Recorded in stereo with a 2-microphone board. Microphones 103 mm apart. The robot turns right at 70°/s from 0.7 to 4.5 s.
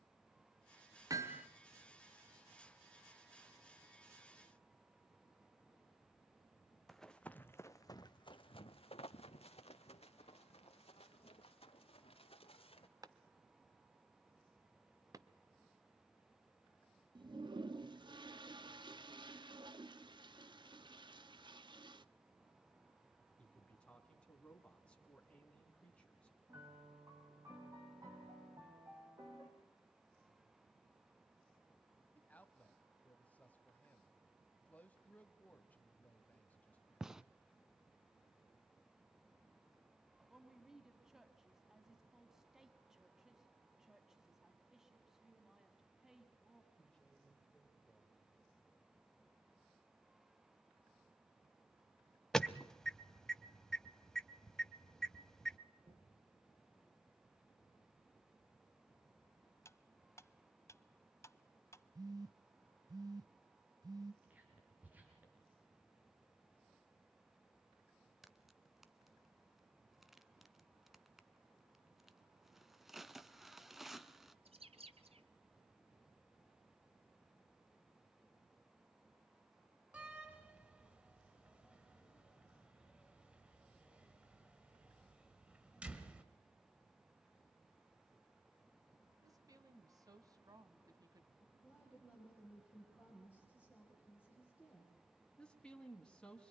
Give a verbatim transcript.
Talking to robots or alien creatures. The outlet for the Susquehanna flows through a gorge in the low banks just beyond. When we read of churches as is called state churches, churches as have bishops whom I have to pay for. So strong that you could. This feeling was so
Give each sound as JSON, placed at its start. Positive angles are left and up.
{"t": 1.1, "sound": "hammering", "side_deg": -35, "distance_m": 1.6}
{"t": 6.9, "sound": "running footsteps", "side_deg": 0, "distance_m": 0.9}
{"t": 13.0, "sound": "a clap", "side_deg": -35, "distance_m": 0.9}
{"t": 17.1, "sound": "a toilet flushing", "side_deg": -50, "distance_m": 0.6}
{"t": 23.4, "sound": "a man speaking", "side_deg": 10, "distance_m": 3.0}
{"t": 26.5, "sound": "a piano", "side_deg": -35, "distance_m": 5.5}
{"t": 32.1, "sound": "a man speaking", "side_deg": 15, "distance_m": 1.1}
{"t": 37.0, "sound": "a gunshot", "side_deg": -5, "distance_m": 0.6}
{"t": 40.2, "sound": "a woman speaking", "side_deg": -5, "distance_m": 1.9}
{"t": 46.8, "sound": "a man speaking", "side_deg": 5, "distance_m": 7.5}
{"t": 52.3, "sound": "an alarm", "side_deg": 5, "distance_m": 0.7}
{"t": 55.8, "sound": "knocking", "side_deg": -80, "distance_m": 7.5}
{"t": 59.6, "sound": "cutlery clinking", "side_deg": 30, "distance_m": 0.6}
{"t": 62.0, "sound": "a phone buzzing", "side_deg": -40, "distance_m": 0.7}
{"t": 64.2, "sound": "whispering", "side_deg": -15, "distance_m": 3.5}
{"t": 68.2, "sound": "a crack", "side_deg": 0, "distance_m": 0.9}
{"t": 74.5, "sound": "a bird", "side_deg": -70, "distance_m": 1.2}
{"t": 79.9, "sound": "a door slam", "side_deg": -15, "distance_m": 2.0}
{"t": 89.2, "sound": "a woman speaking", "side_deg": -35, "distance_m": 1.4}
{"t": 91.4, "sound": "a woman speaking", "side_deg": -10, "distance_m": 8.0}
{"t": 95.4, "sound": "a woman speaking", "side_deg": 10, "distance_m": 1.7}